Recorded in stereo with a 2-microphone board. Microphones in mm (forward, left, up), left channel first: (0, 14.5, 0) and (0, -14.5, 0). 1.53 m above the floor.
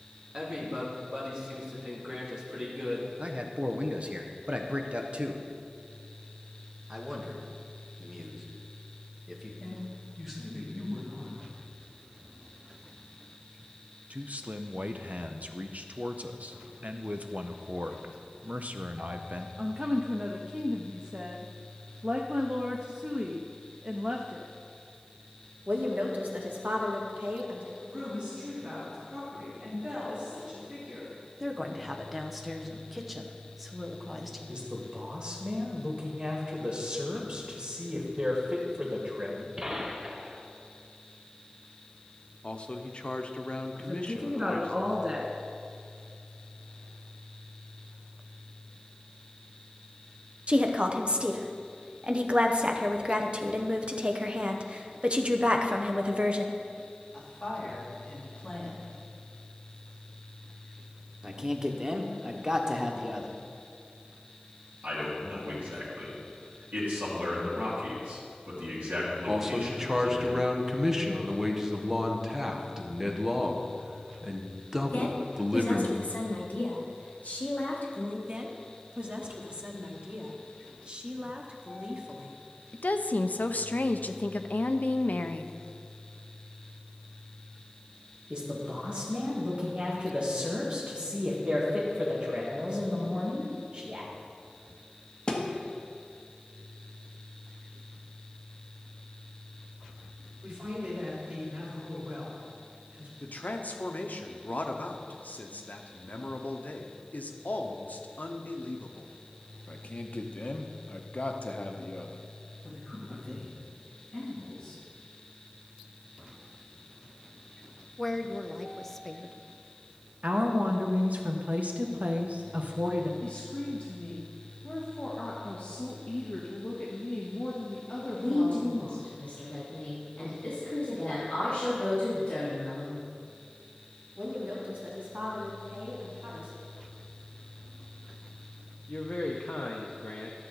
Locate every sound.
0.3 s a man speaking: 35° right (ahead or behind), 2.5 m
3.2 s a man speaking: 45° right (ahead or behind), 0.7 m
6.9 s a man speaking: 10° right (ahead or behind), 1.4 m
9.6 s a woman speaking: 10° right (ahead or behind), 2.5 m
14.1 s a man speaking: 60° right (ahead or behind), 0.6 m
19.6 s a woman speaking: 40° right (ahead or behind), 0.6 m
25.7 s a woman speaking: 75° right (ahead or behind), 1.5 m
27.8 s a woman speaking: 40° right (ahead or behind), 4 m
31.4 s a woman speaking: centre (ahead or behind), 0.9 m
34.5 s a man speaking: 40° right (ahead or behind), 1.7 m
39.6 s a gunshot: 25° right (ahead or behind), 1.3 m
42.4 s a man speaking: 35° left (ahead or behind), 0.7 m
43.8 s a woman speaking: 30° right (ahead or behind), 1.7 m
50.5 s a woman speaking: 40° right (ahead or behind), 0.8 m
57.1 s a woman speaking: 35° left (ahead or behind), 2.5 m
61.2 s a man speaking: 25° right (ahead or behind), 1.0 m
64.8 s a man speaking: 80° right, 2.5 m
69.3 s a man speaking: 15° right (ahead or behind), 1.0 m
74.9 s a woman speaking: 65° left (ahead or behind), 1.6 m
78.2 s a woman speaking: 45° right (ahead or behind), 1.1 m
82.7 s a woman speaking: 70° left (ahead or behind), 0.5 m
88.3 s a man speaking: 35° right (ahead or behind), 1.7 m
95.3 s a thud: 35° left (ahead or behind), 1.1 m
100.4 s a man speaking: 75° right (ahead or behind), 3 m
103.2 s a man speaking: 70° left (ahead or behind), 0.9 m
109.7 s a man speaking: 50° left (ahead or behind), 0.7 m
112.6 s a man speaking: 25° left (ahead or behind), 2.5 m
118.0 s a woman speaking: 10° left (ahead or behind), 0.6 m
120.2 s a woman speaking: 60° right (ahead or behind), 0.8 m
123.2 s a woman speaking: 45° left (ahead or behind), 1.1 m
128.2 s a woman speaking: 50° left (ahead or behind), 3 m
134.2 s a woman speaking: 75° right (ahead or behind), 2.5 m
138.9 s a man speaking: 70° left (ahead or behind), 0.7 m